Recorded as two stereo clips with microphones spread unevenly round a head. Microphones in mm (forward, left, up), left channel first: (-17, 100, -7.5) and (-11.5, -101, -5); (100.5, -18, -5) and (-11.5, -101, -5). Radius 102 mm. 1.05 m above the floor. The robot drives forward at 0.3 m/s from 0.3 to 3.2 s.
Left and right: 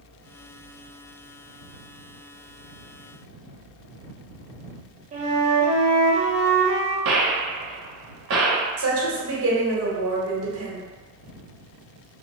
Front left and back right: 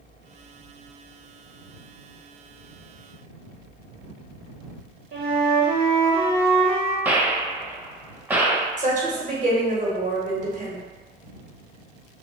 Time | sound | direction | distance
5.1 | a flute | 145° right | 0.8 m
7.0 | a gunshot | 65° right | 0.5 m
8.8 | a woman speaking | 110° right | 0.9 m